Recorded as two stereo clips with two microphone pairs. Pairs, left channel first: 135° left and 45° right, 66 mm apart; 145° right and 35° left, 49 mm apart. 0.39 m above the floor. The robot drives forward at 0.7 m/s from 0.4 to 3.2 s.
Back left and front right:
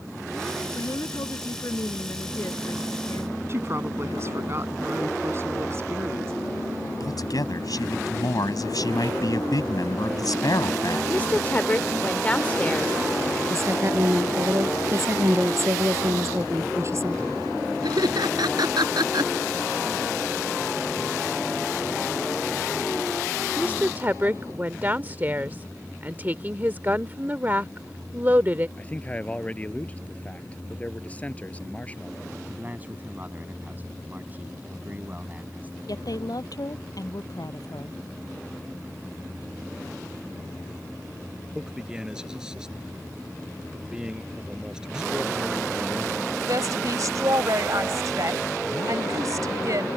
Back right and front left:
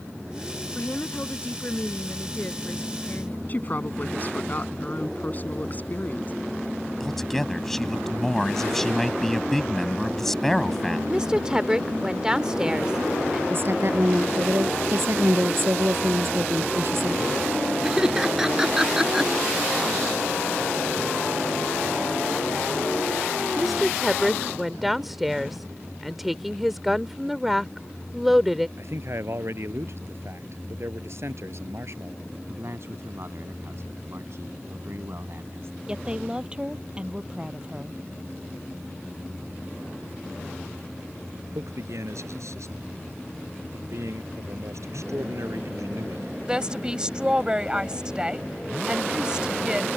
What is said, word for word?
And then we hold a deeper meaning when we hear it. She probably has forgotten her own personal experience. Altogether, she looked more as if she might be a big member of the Sparrow family. Mister Tebrick went downstairs. Just let that mean a little kiss of window and say real things like Princess Emily. Mister Tebrick went downstairs and, taking his gun from the rack, loaded it. I think I have already alluded to the fact that there were dissenters in Marshmallow. Glance with your mother and husband, Marcy, very well happens. Yet they loved her and were proud of her. The book began as consistent, being of a most extraordinary. There's to be strawberry ice today, and used to be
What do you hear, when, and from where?
0.8 s a woman speaking: 165° left; by 3.4 s 170° left
3.5 s a woman speaking: 95° right
7.0 s a man speaking: 135° left
11.1 s a woman speaking: 95° left
13.5 s a woman speaking: straight ahead
17.8 s laughter: 40° right
23.6 s a woman speaking: 50° right
28.8 s a man speaking: 65° left
32.5 s a man speaking: 15° left
35.9 s a woman speaking: 110° left
41.5 s a man speaking: 30° left
46.5 s a woman speaking: 35° right